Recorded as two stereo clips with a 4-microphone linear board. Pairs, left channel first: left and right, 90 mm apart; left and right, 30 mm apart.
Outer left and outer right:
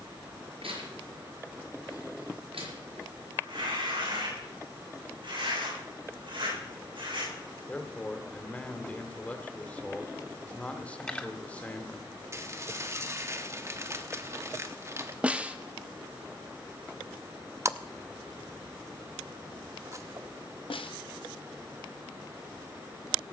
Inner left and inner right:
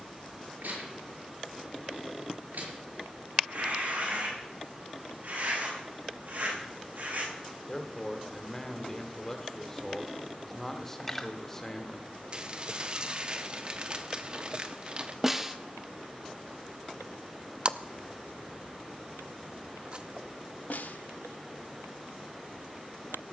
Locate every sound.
0.6 s tearing paper: 80° right, 5.5 m
3.4 s tearing paper: 65° right (ahead or behind), 7 m
7.7 s a man speaking: 15° left (ahead or behind), 1.9 m
11.0 s cutlery clinking: 10° left (ahead or behind), 1.3 m
12.3 s dishes clattering: 30° right (ahead or behind), 1.0 m
15.2 s a snare drum: 15° right (ahead or behind), 0.8 m
17.6 s a splash: 35° right (ahead or behind), 0.6 m
20.7 s a snare drum: 75° left (ahead or behind), 0.7 m